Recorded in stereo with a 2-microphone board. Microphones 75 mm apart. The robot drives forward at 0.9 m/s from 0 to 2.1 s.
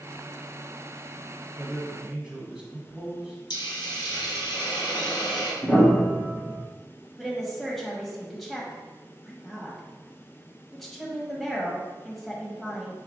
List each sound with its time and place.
1.6 s a man speaking: 15° right (ahead or behind), 1.2 m; by 3.4 s 10° right (ahead or behind), 1.5 m
3.5 s a hiss: 85° left, 1.3 m
5.6 s a piano: 20° left (ahead or behind), 1.2 m
7.2 s a woman speaking: centre (ahead or behind), 1.0 m